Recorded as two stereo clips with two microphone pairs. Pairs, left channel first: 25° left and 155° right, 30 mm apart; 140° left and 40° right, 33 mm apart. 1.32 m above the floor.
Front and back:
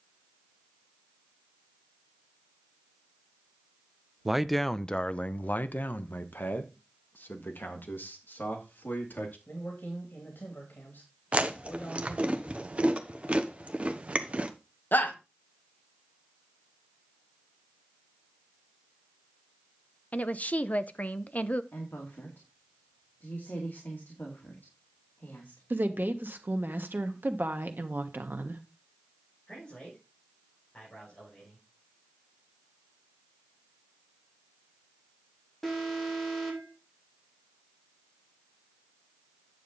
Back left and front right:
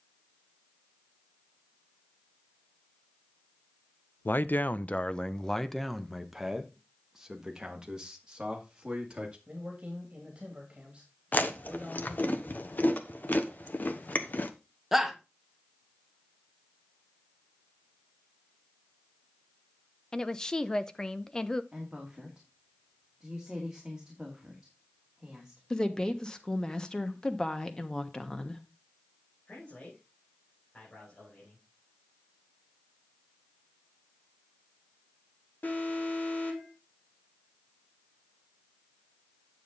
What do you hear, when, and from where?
4.2 s a man speaking: 130° left, 0.6 m; by 9.4 s 25° left, 2.5 m
9.5 s a man speaking: 15° left, 2.5 m
11.3 s chewing: 165° left, 1.1 m
14.9 s a shout: 45° left, 1.4 m
20.1 s a woman speaking: 70° left, 0.7 m
21.7 s a woman speaking: 35° left, 2.5 m
25.7 s a woman speaking: 145° right, 1.2 m
29.5 s a man speaking: 75° left, 6 m
35.6 s an alarm: 115° left, 3.5 m